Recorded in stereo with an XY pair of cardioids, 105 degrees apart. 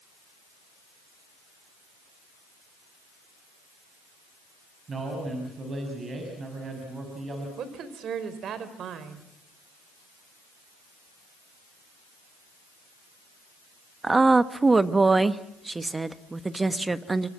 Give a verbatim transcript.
No, and the lazy eight never had to work the other. What concern is that of mine? Ah, oh, poor boy, she said, with a gesture of under...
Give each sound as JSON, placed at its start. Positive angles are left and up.
{"t": 4.9, "sound": "a man speaking", "azimuth_deg": -40, "distance_m": 6.5}
{"t": 7.6, "sound": "a woman speaking", "azimuth_deg": -60, "distance_m": 3.5}
{"t": 14.0, "sound": "a woman speaking", "azimuth_deg": -20, "distance_m": 1.3}